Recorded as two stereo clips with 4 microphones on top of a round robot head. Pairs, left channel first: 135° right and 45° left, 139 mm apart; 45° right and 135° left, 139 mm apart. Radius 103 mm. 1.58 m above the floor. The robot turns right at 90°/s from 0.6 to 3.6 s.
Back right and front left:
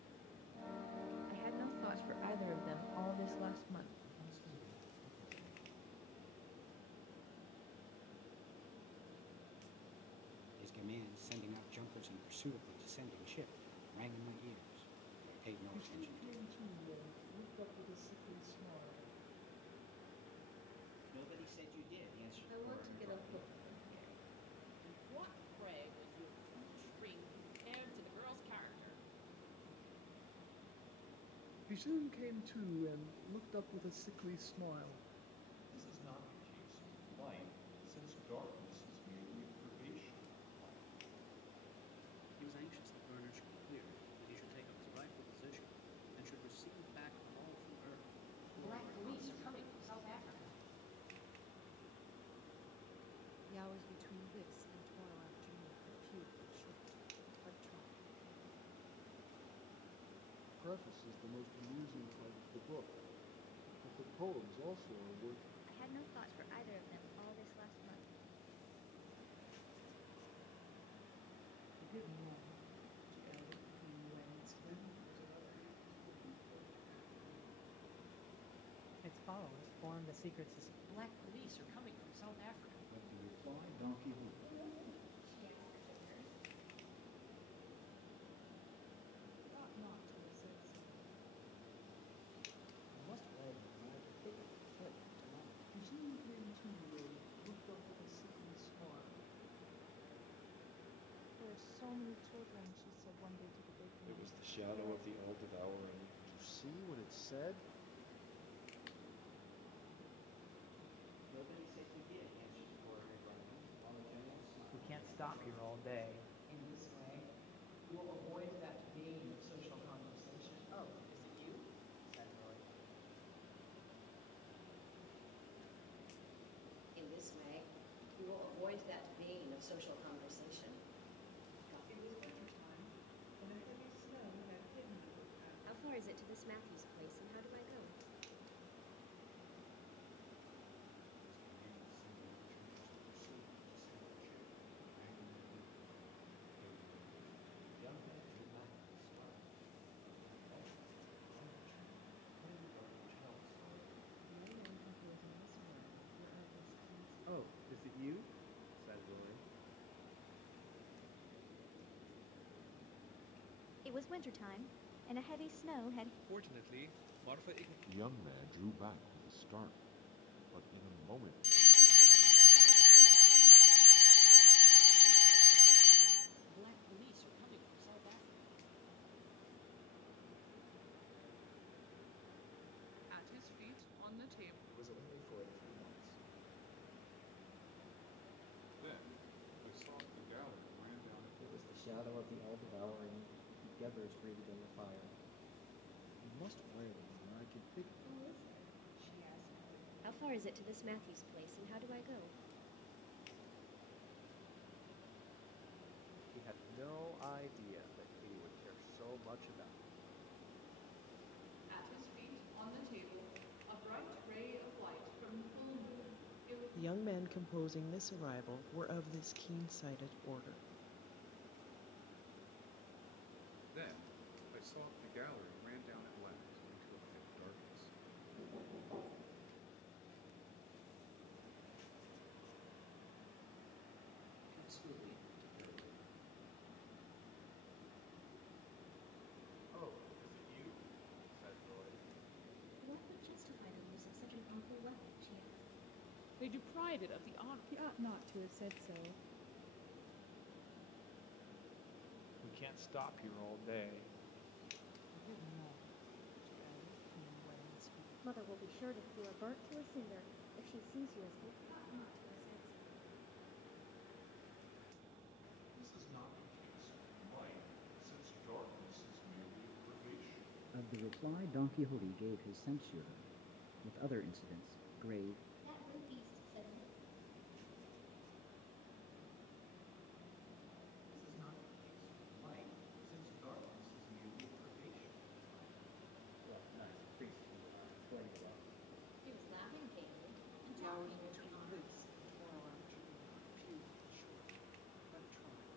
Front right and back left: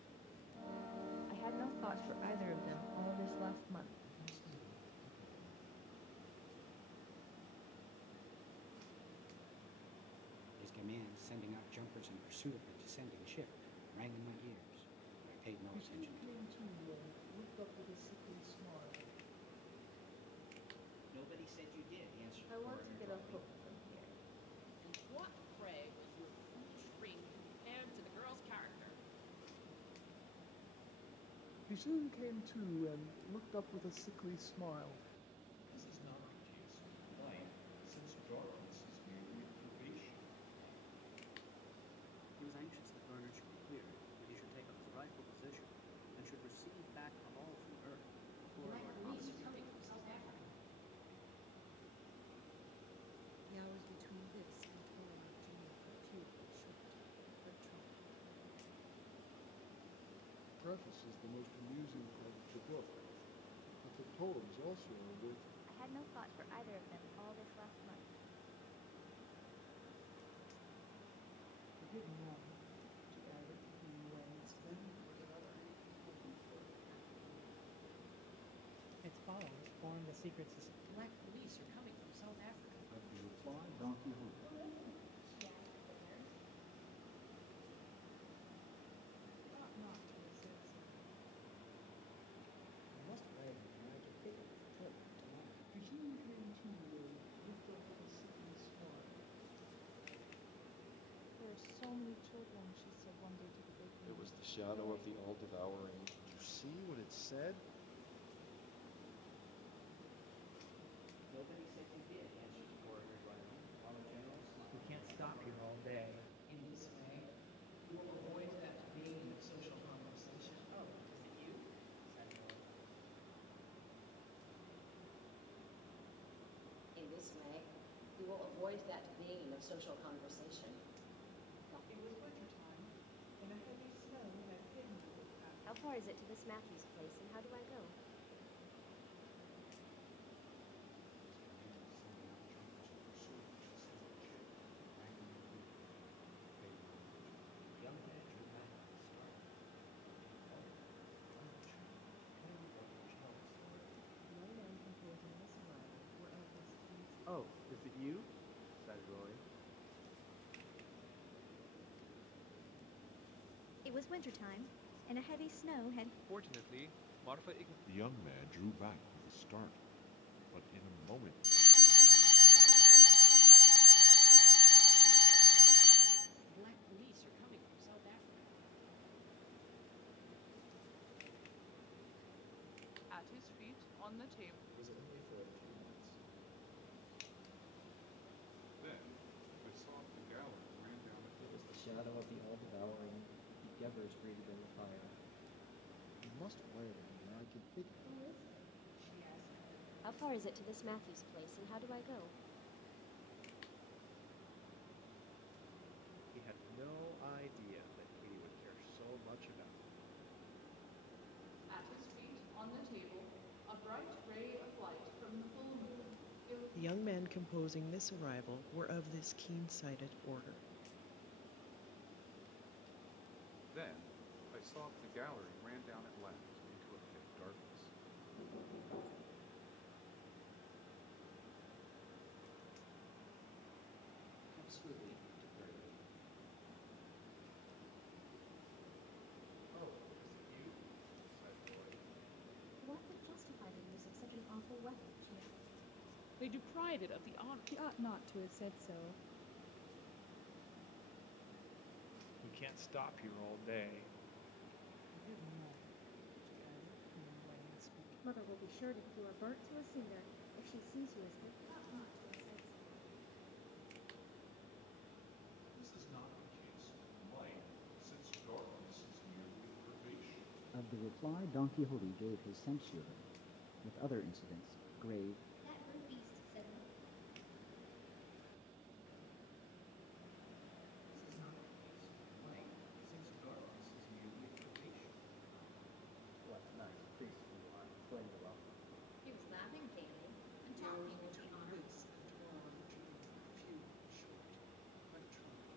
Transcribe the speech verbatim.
I had no thoughts for either of them all this last month. His command, sending out jumpers in pursuit of the descending ship, rang in my ears. I paid no attention to it. Looked up with a sickly smile. Nobody said you did, answered the coroner. I want to get a hook from here. And what, pray, was your foolish ring compared to the girl's character? He soon came to and looked up with a sickly smile. This is not the case with the client, since darkness is merely creation. He was anxious the coroner should be cleared, that he should take up his rightful position, and should receive back the ball from her. Black police are coming from South Africa. The hours between this and tomorrow afternoon are few and short, but trying. The preface is the most amusing part of the book, but the poems also are worth. I had no thoughts for either of them all this last month. I didn't know, she added, the uh, it's been Its followers formed a secret society. Black police are coming from South Africa. But the reply, Don Quixote. She asked the nurse. He ought not to have said so. I must beg now to pick up the thread tonight. He soon came to and looked up with a sickly smile. There are so many children, she said one day to the big man. It was the shadow of the all-devouring. You see what it said? Nobody said you did, answered the coroner dryly, while the general smiled. We can't stop here all day. In this way, you will avoid that vein of social conversation. Oh, is it you? Said Joy. In this way, you will avoid that vein of social conversation. It was wintertime, and a heavy snow had hidden the footpath. How far is it to Miss Matthews' place, and how do I go? His command, sending out jumpers in pursuit of the descending ship, rang in my ears. I paid no attention. The young man drew back, startled. A commotion. On the train, coming the road which held Astoria. No man composed in this world will end this easy. Oh, is it you? Said Rory. It was wintertime, and a heavy snow had... Fortunately, Marfa... The young man drew back with a start, but in a moment... Black police are coming from South Africa. At his feet, on the table. It was only for a few months. Then, I saw that the gallery ran down... It was the shadow of the all-devouring, with the Gevers grated in the fire. You must wear them where I can pick... Who is it? She asked everybody. How far is it to Miss Matthews' place, and how do I go? He had no idea that Katie would care so much about him. At his feet, on the table, a bright ray of light from the full moon. The young men composing this arrival were of this keen-sighted order. Then I saw that the gallery ran down at last into a thick darkness. Come sweetly to pray with me. Oh, is it you? Said Rory. What would justify the use of such an awful weapon? She asked. They deprive it of the honor. He ought not to have said so. We can't stop here all day. I didn't know, she added, turning away and speaking. Mother will be sure that you are burnt to a cinder if she sees you as old. He ought not to have said so. This is not the case with light, since darkness is merely a privation. Of the reply, Don Quixote gave his censure, with other incidents, grave. That rude beast, said Nick. This is not the case with light, since darkness is merely a privation, Mike. What nice priests you are, explain below. He was laughing gaily and talking with the honor. This and tomorrow afternoon are few and short, but trying.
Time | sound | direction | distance
1.3 | a woman speaking | 5° left | 0.8 m
4.0 | a man speaking | 30° right | 9.5 m
10.6 | a man speaking | 90° left | 0.9 m
15.7 | a man speaking | 85° left | 2.5 m
21.1 | a man speaking | 90° left | 4 m
22.5 | a woman speaking | 60° left | 2.5 m
24.8 | a woman speaking | straight ahead | 2 m
31.7 | a man speaking | 25° left | 0.9 m
35.7 | a man speaking | 40° right | 9.5 m
42.4 | a man speaking | 120° right | 1.3 m
48.5 | a man speaking | 140° left | 8.5 m
53.5 | a woman speaking | 130° left | 1.1 m
60.5 | a man speaking | 20° right | 1.3 m
65.7 | a woman speaking | 150° right | 0.7 m
71.8 | a woman speaking | 75° left | 3 m
74.6 | a man speaking | 65° left | 6.5 m
79.0 | a man speaking | 160° left | 0.6 m
80.8 | a man speaking | 145° left | 3 m
82.9 | a man speaking | 70° left | 3 m
84.4 | a woman speaking | 70° left | 8 m
89.5 | a woman speaking | 90° left | 1.9 m
92.9 | a man speaking | 70° right | 2 m
95.7 | a man speaking | 160° left | 3 m
101.4 | a woman speaking | 10° right | 0.5 m
104.1 | a man speaking | 10° left | 1.6 m
106.2 | a man speaking | 70° right | 0.5 m
111.3 | a man speaking | 85° left | 5 m
114.7 | a man speaking | 145° left | 1.6 m
116.5 | a woman speaking | 35° right | 9.5 m
120.7 | a man speaking | 160° left | 5.5 m
127.0 | a woman speaking | 75° left | 4.5 m
131.9 | a woman speaking | 80° left | 6 m
135.7 | a woman speaking | 30° left | 1.3 m
141.2 | a man speaking | 40° left | 6 m
147.7 | a man speaking | 5° right | 7.5 m
154.3 | a woman speaking | 60° left | 1.4 m
157.3 | a man speaking | 50° left | 1.0 m
163.8 | a woman speaking | 50° right | 0.7 m
166.3 | a man speaking | 55° left | 0.6 m
167.9 | a man speaking | 10° right | 0.7 m
171.4 | a fire alarm | 105° right | 1.3 m
176.5 | a man speaking | 95° left | 1.7 m
183.1 | a woman speaking | 40° left | 0.7 m
184.7 | a man speaking | 160° left | 5.5 m
188.8 | a man speaking | 95° left | 2.5 m
191.4 | a man speaking | 25° right | 1.9 m
196.2 | a man speaking | 105° right | 1.1 m
198.0 | a woman speaking | 90° left | 4 m
200.0 | a woman speaking | 15° left | 0.9 m
206.3 | a man speaking | 115° left | 0.9 m
211.7 | a woman speaking | 75° left | 7 m
216.8 | a woman speaking | 75° right | 0.7 m
223.7 | a man speaking | 50° left | 1.6 m
228.3 | knocking | 20° right | 1.3 m
234.4 | a man speaking | 35° left | 5 m
239.7 | a man speaking | 125° left | 6.5 m
242.8 | a woman speaking | 60° left | 3.5 m
246.4 | a woman speaking | 90° right | 0.5 m
247.7 | a woman speaking | 5° left | 0.5 m
252.4 | a man speaking | 75° right | 1.2 m
255.1 | a woman speaking | 175° left | 1.2 m
258.2 | a woman speaking | 40° right | 0.9 m
261.6 | a woman speaking | 80° left | 7.5 m
265.8 | a man speaking | 5° left | 9.5 m
270.7 | a man speaking | 15° left | 0.5 m
275.6 | a woman speaking | straight ahead | 9 m
281.1 | a man speaking | 35° right | 8.5 m
286.4 | a man speaking | 75° left | 2.5 m
289.2 | a woman speaking | 5° right | 3.5 m
290.8 | a woman speaking | 125° left | 3 m